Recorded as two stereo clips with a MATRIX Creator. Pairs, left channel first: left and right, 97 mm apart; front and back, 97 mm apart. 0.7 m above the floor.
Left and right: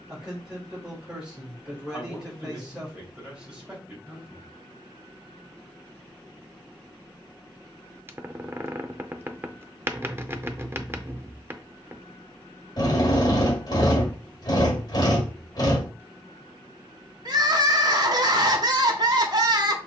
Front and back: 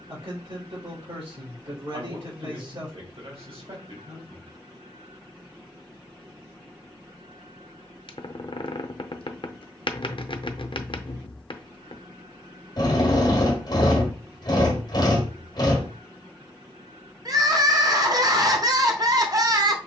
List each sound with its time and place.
0.1 s a man speaking: 175° right, 3.5 m
1.9 s a man speaking: 170° right, 3.5 m
8.1 s a squeak: 25° right, 0.5 m
12.8 s a drill: 45° left, 1.3 m
17.2 s crying: 135° right, 0.7 m